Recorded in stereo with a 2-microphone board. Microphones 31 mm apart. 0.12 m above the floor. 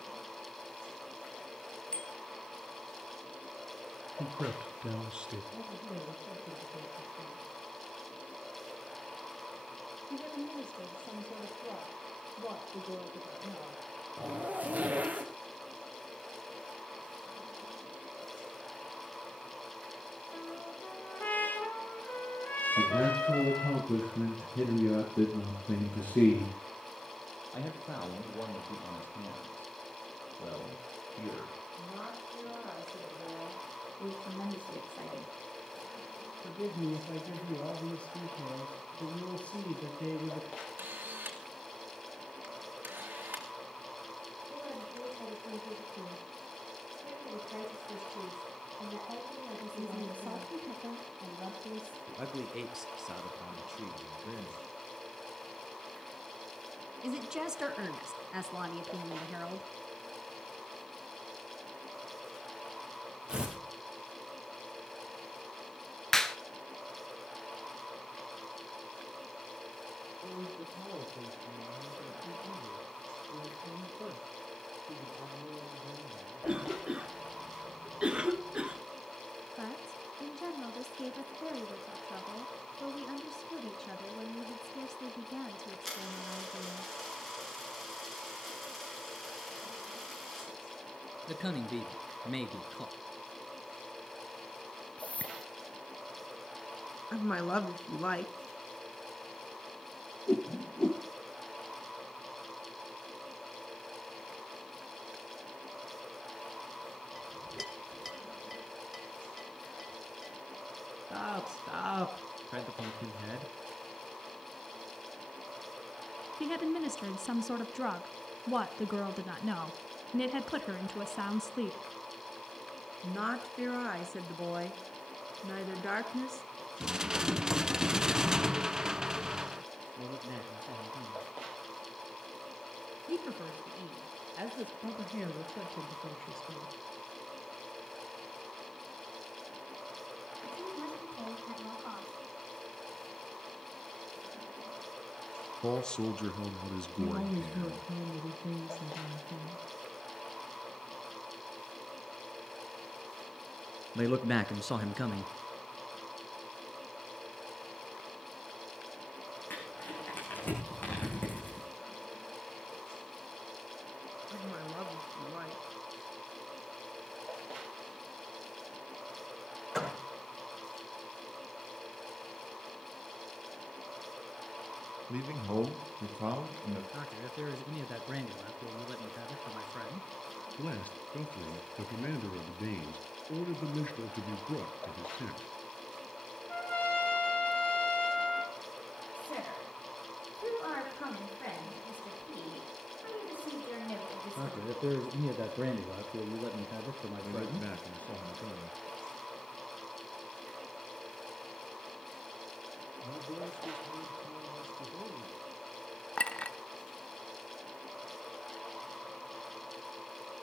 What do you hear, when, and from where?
1.9 s a bicycle bell: 30° left (ahead or behind), 3 m
4.2 s a man speaking: 30° right (ahead or behind), 2 m
5.5 s a woman speaking: 30° left (ahead or behind), 8 m
10.1 s a woman speaking: 30° left (ahead or behind), 4.5 m
14.2 s a zipper: 55° right (ahead or behind), 2.5 m
20.3 s a trumpet: 60° left (ahead or behind), 3 m
22.8 s a man speaking: 60° left (ahead or behind), 6.5 m
27.5 s a man speaking: 70° left (ahead or behind), 5 m
31.8 s a woman speaking: 15° left (ahead or behind), 6 m
34.0 s a woman speaking: 80° left, 9.5 m
36.4 s a man speaking: 40° left (ahead or behind), 5.5 m
40.6 s a camera shutter: 75° right (ahead or behind), 3.5 m
44.5 s a woman speaking: 20° right (ahead or behind), 9 m
49.7 s a woman speaking: 65° right (ahead or behind), 3.5 m
52.1 s a man speaking: 15° right (ahead or behind), 2.5 m
57.0 s a woman speaking: 20° right (ahead or behind), 1.4 m
63.3 s tearing paper: 25° right (ahead or behind), 5 m
66.1 s a clap: 10° left (ahead or behind), 1.4 m
70.2 s a man speaking: 10° right (ahead or behind), 3.5 m
76.4 s a cough: 30° right (ahead or behind), 1.5 m
79.6 s a woman speaking: 10° left (ahead or behind), 1.5 m
85.8 s a dropped coin: 5° left (ahead or behind), 9.5 m
91.3 s a man speaking: 10° left (ahead or behind), 1.7 m
95.0 s a whoosh: 45° left (ahead or behind), 0.6 m
97.1 s a woman speaking: 30° left (ahead or behind), 1.1 m
100.3 s a whoosh: 20° left (ahead or behind), 2 m
107.2 s a clink: 5° right (ahead or behind), 2.5 m
111.1 s a man speaking: 20° right (ahead or behind), 1.3 m
116.4 s a woman speaking: 5° left (ahead or behind), 1.0 m
123.0 s a woman speaking: 10° left (ahead or behind), 1.5 m
126.8 s dishes clattering: 20° right (ahead or behind), 0.7 m
130.0 s a man speaking: 65° right (ahead or behind), 2.5 m
133.1 s a woman speaking: 60° right (ahead or behind), 3 m
134.8 s a woman speaking: 15° left (ahead or behind), 2.5 m
140.4 s a woman speaking: 35° left (ahead or behind), 6.5 m
145.6 s a man speaking: 20° left (ahead or behind), 1.1 m
147.0 s a woman speaking: 20° right (ahead or behind), 1.7 m
153.9 s a man speaking: centre (ahead or behind), 1.2 m
159.5 s crumpling: 80° left, 8.5 m
164.3 s a woman speaking: 35° right (ahead or behind), 1.4 m
169.7 s a door slam: centre (ahead or behind), 6 m
175.1 s a man speaking: 40° right (ahead or behind), 3 m
176.9 s a man speaking: 30° right (ahead or behind), 1.3 m
180.6 s a man speaking: 45° left (ahead or behind), 1.7 m
186.5 s a trumpet: 50° left (ahead or behind), 7 m
189.2 s a woman speaking: 75° left (ahead or behind), 9.5 m
194.4 s a man speaking: 35° right (ahead or behind), 1.9 m
197.2 s a man speaking: 45° left (ahead or behind), 2.5 m
203.0 s a man speaking: 30° left (ahead or behind), 3.5 m
206.2 s a clink: 35° left (ahead or behind), 0.9 m